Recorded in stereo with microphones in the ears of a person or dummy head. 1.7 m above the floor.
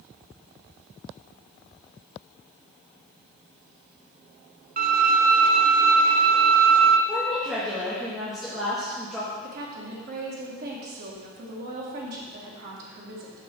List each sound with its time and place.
4.8 s a violin: 50° right (ahead or behind), 0.9 m
7.1 s a woman speaking: 10° right (ahead or behind), 1.5 m
9.4 s a woman speaking: 50° right (ahead or behind), 1.6 m